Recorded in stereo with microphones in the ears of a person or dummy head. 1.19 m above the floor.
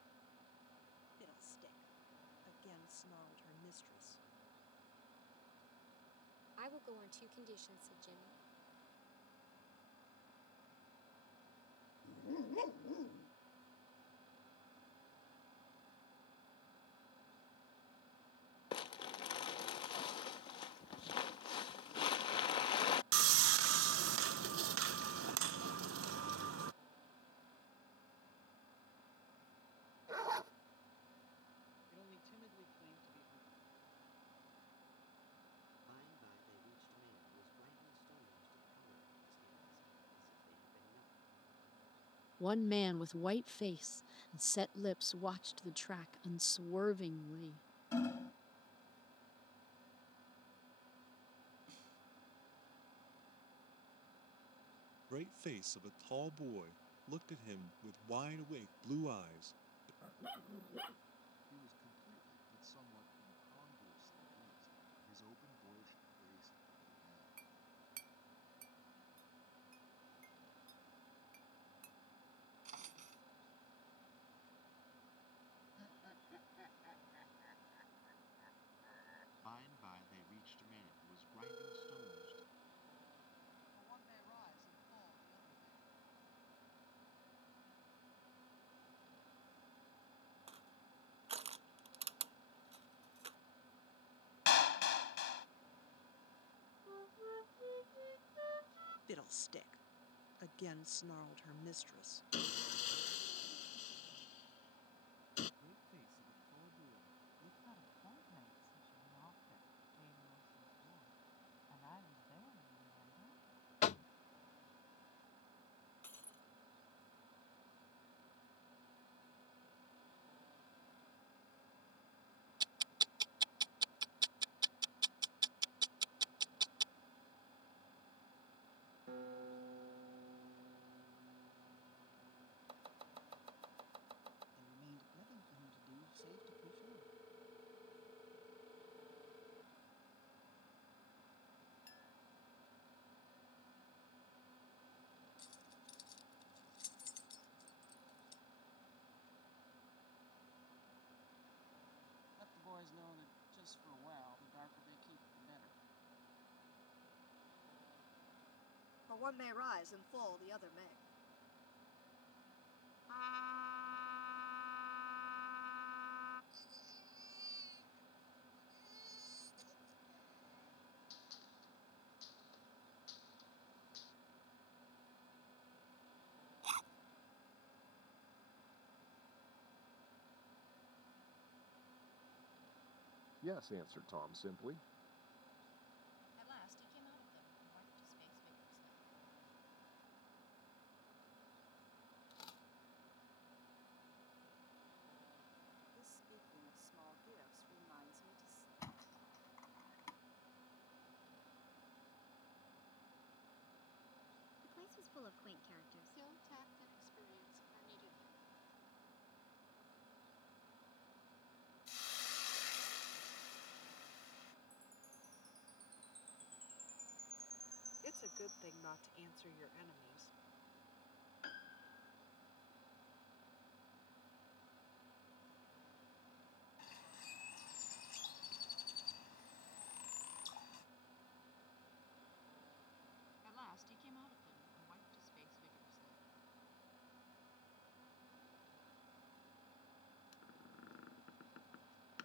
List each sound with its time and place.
1.2 s a woman speaking: 45° left (ahead or behind); by 4.2 s 50° left (ahead or behind)
6.6 s a woman speaking: 40° right (ahead or behind)
12.0 s a dog barking: 80° left
18.7 s crumpling: 15° left (ahead or behind)
23.1 s sawing: 75° right (ahead or behind)
30.1 s a zipper: 25° right (ahead or behind)
31.9 s a man speaking: 15° left (ahead or behind)
35.8 s a man speaking: 60° right (ahead or behind)
42.4 s a woman speaking: 5° left (ahead or behind)
47.9 s hammering: 25° left (ahead or behind)
51.7 s a snare drum: 40° right (ahead or behind)
55.1 s a man speaking: 40° right (ahead or behind)
60.0 s a dog barking: 5° right (ahead or behind)
61.5 s a man speaking: 10° right (ahead or behind)
67.4 s a clink: 50° right (ahead or behind)
72.7 s a drawer: 35° right (ahead or behind)
75.8 s laughter: 10° left (ahead or behind)
79.4 s a man speaking: 15° left (ahead or behind)
81.4 s a phone ringing: 20° right (ahead or behind)
83.7 s a woman speaking: 45° left (ahead or behind)
90.5 s crushing: 40° right (ahead or behind)
94.5 s a clap: 75° left (ahead or behind)
96.9 s a flute: 20° right (ahead or behind)
99.1 s a woman speaking: 60° left (ahead or behind)
102.3 s sawing: 50° left (ahead or behind)
105.6 s a man speaking: 40° right (ahead or behind)
107.7 s a woman speaking: centre (ahead or behind)
113.8 s knocking: 50° left (ahead or behind)
116.0 s breaking glass: 5° left (ahead or behind)
122.6 s ticking: 15° right (ahead or behind)
129.1 s a guitar: 60° right (ahead or behind)
132.7 s chopping: 25° right (ahead or behind)
134.6 s a man speaking: 25° right (ahead or behind)
136.2 s a ringtone: 20° left (ahead or behind)
141.9 s a clink: 20° left (ahead or behind)
145.4 s keys jangling: 35° left (ahead or behind)
152.4 s a woman speaking: 15° right (ahead or behind)
159.1 s a woman speaking: 85° left
163.1 s a trumpet: 65° left (ahead or behind)
166.5 s a baby crying: 10° right (ahead or behind)
171.1 s a gunshot: 75° left (ahead or behind)
176.6 s a zipper: 35° right (ahead or behind)
183.4 s a man speaking: 25° right (ahead or behind)
186.4 s a woman speaking: 80° left
192.3 s tearing paper: 30° left (ahead or behind)
195.9 s a woman speaking: 25° right (ahead or behind)
198.8 s a thud: 10° left (ahead or behind)
204.6 s a woman speaking: 20° left (ahead or behind)
206.1 s a woman speaking: 35° left (ahead or behind)
211.9 s a hiss: 55° left (ahead or behind)
214.7 s a chime: 5° right (ahead or behind)
218.0 s a woman speaking: 30° left (ahead or behind)
221.4 s a piano: 55° left (ahead or behind)
226.8 s a bird: 40° left (ahead or behind)
233.4 s a woman speaking: 10° left (ahead or behind)
240.3 s a squeak: 65° left (ahead or behind)